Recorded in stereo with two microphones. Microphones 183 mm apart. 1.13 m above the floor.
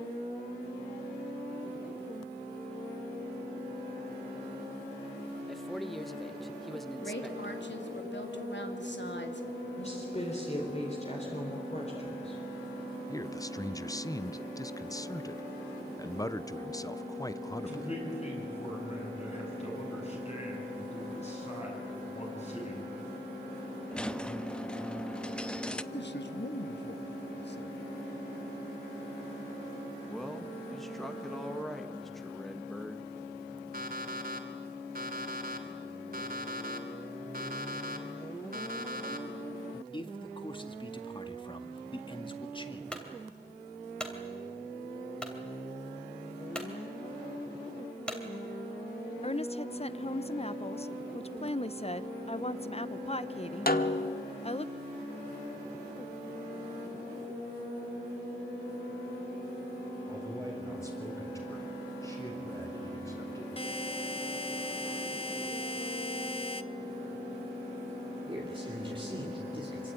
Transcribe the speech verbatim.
At forty years of age, he was an inspector. Great arches were built around the sides. Missus Biddisty at least asked no more questions. Here the stranger seemed disconcerted and muttered to himself quite audibly. It's a big thing for a man to have to understand the side of one city. This is wonderful, he said. Well, you struck it all right, Mister Redbird. If the courses be departed from, the ends will change. Ernest had sent home some apples, which plainly said, "I want some apple pie, Katie." I looked. Although I had not spoken to her, she had read and accepted. Here the stranger seemed disconcerted.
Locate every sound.
5.5 s a man speaking: centre (ahead or behind), 0.9 m
7.0 s a woman speaking: 75° left (ahead or behind), 2.5 m
9.8 s a woman speaking: 35° left (ahead or behind), 3.5 m
13.1 s a man speaking: 20° left (ahead or behind), 0.6 m
17.6 s a man speaking: 35° left (ahead or behind), 7.5 m
23.9 s a squeak: 5° left (ahead or behind), 0.6 m
25.9 s a man speaking: 70° left (ahead or behind), 1.5 m
30.1 s a man speaking: centre (ahead or behind), 1.7 m
33.7 s an alarm clock: 55° right (ahead or behind), 2.5 m
39.7 s a man speaking: 25° left (ahead or behind), 2.0 m
42.9 s a clunk: 5° left (ahead or behind), 3 m
49.2 s a woman speaking: 35° left (ahead or behind), 0.7 m
53.7 s a snare drum: 55° left (ahead or behind), 1.2 m
60.1 s a man speaking: 15° left (ahead or behind), 4.5 m
63.6 s a buzzer: 30° left (ahead or behind), 0.8 m
68.3 s a man speaking: 30° right (ahead or behind), 3 m